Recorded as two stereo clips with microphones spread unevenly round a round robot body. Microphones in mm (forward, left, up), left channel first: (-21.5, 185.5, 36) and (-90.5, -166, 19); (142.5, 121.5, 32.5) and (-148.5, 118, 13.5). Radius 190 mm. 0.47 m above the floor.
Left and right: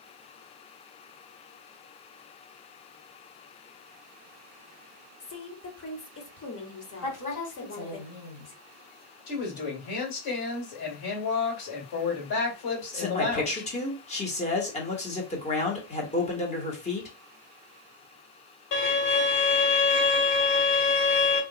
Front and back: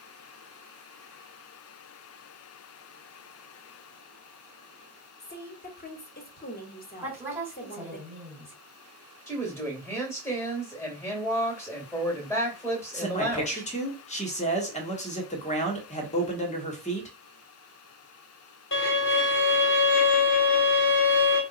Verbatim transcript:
See, the prince is pluming himself. But let us consider the means. She was doing handstands and hand walks and forward and back flips. Send my picture to, she says, and looks as if the ground had opened under her feet.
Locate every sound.
5.2 s a woman speaking: 45° left, 1.1 m
7.0 s a woman speaking: 100° left, 2 m
9.3 s a woman speaking: 85° left, 2.5 m
12.9 s a man speaking: 30° left, 1.0 m
18.7 s a violin: 45° left, 1.0 m